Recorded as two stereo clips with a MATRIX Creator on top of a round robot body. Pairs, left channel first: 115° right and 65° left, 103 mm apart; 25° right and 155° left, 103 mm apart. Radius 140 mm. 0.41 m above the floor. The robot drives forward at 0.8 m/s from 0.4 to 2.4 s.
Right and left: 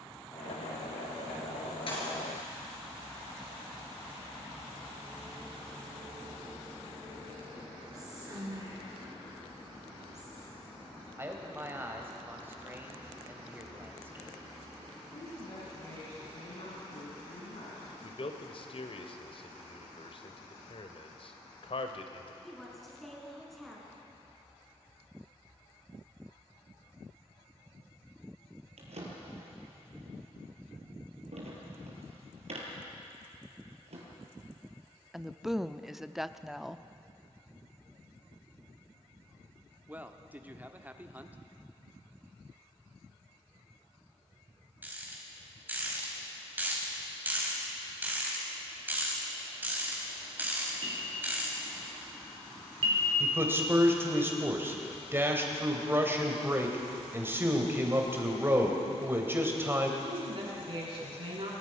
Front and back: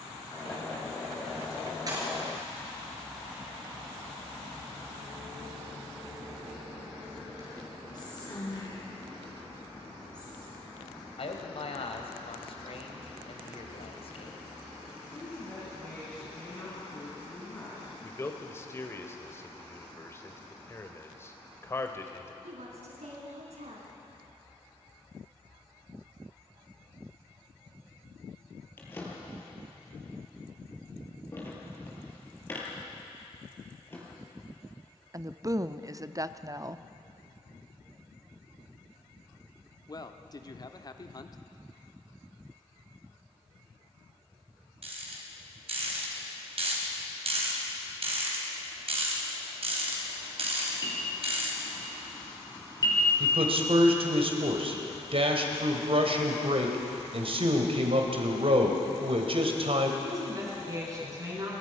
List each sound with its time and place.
1.9 s a pop: 150° right, 6 m
7.9 s whispering: 20° left, 2.5 m
11.2 s a man speaking: straight ahead, 3 m
15.1 s a woman speaking: 90° right, 5.5 m
18.0 s a man speaking: 85° right, 2 m
22.4 s a woman speaking: 160° left, 5.5 m
28.8 s a drawer: 45° left, 4.5 m
35.1 s a woman speaking: 150° left, 0.9 m
39.9 s a man speaking: straight ahead, 1.6 m
44.8 s a rattle: 140° left, 4.5 m
50.8 s a bell: 30° left, 6 m
53.2 s a man speaking: 135° left, 3 m
60.0 s a woman speaking: 100° left, 7.5 m